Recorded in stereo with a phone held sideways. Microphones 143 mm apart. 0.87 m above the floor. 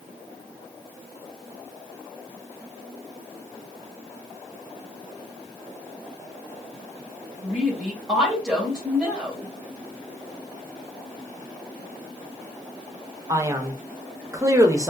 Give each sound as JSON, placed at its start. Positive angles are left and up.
{"t": 7.4, "sound": "a woman speaking", "side_deg": -5, "distance_m": 1.3}
{"t": 13.3, "sound": "a man speaking", "side_deg": -20, "distance_m": 0.7}